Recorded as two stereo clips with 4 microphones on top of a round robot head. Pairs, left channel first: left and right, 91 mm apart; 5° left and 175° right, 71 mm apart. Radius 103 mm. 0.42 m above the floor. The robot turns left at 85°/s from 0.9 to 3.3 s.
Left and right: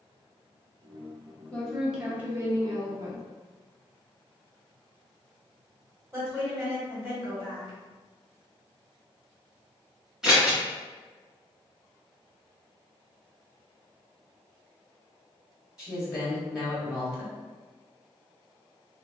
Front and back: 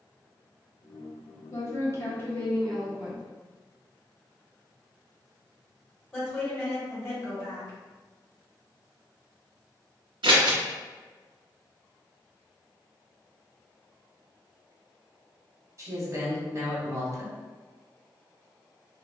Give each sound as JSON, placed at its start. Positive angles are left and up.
{"t": 1.5, "sound": "a woman speaking", "azimuth_deg": 25, "distance_m": 0.9}
{"t": 6.1, "sound": "a woman speaking", "azimuth_deg": -45, "distance_m": 1.7}
{"t": 10.2, "sound": "scissors", "azimuth_deg": -175, "distance_m": 0.6}
{"t": 15.8, "sound": "a man speaking", "azimuth_deg": -170, "distance_m": 1.5}